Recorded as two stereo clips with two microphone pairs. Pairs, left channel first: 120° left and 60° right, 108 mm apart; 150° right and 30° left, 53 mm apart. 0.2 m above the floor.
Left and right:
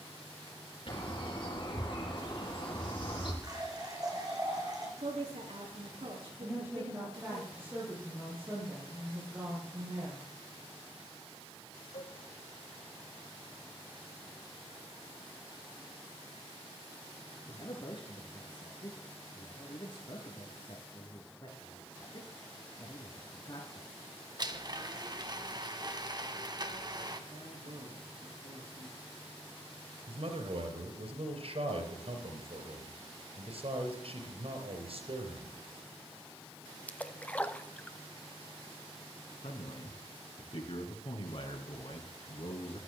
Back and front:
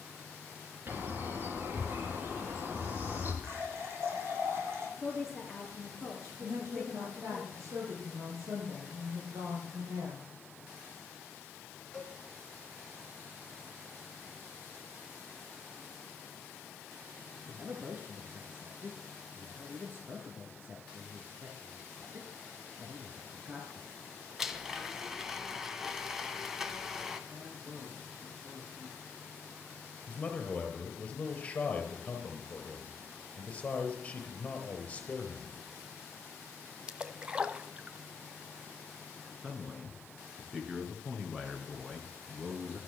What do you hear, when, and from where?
0.9 s a bird: 75° left, 7 m
3.4 s a running tap: 10° right, 8 m
5.0 s a woman speaking: 50° right, 3.5 m
6.4 s a woman speaking: 10° left, 6.5 m
11.9 s a cowbell: 135° left, 4 m
17.5 s a man speaking: 75° left, 3 m
24.4 s a blender: 50° right, 1.8 m
27.3 s a man speaking: 35° right, 8.5 m
30.1 s a man speaking: 85° right, 4 m
36.9 s a splash: 65° left, 1.2 m
39.4 s a man speaking: 105° left, 3 m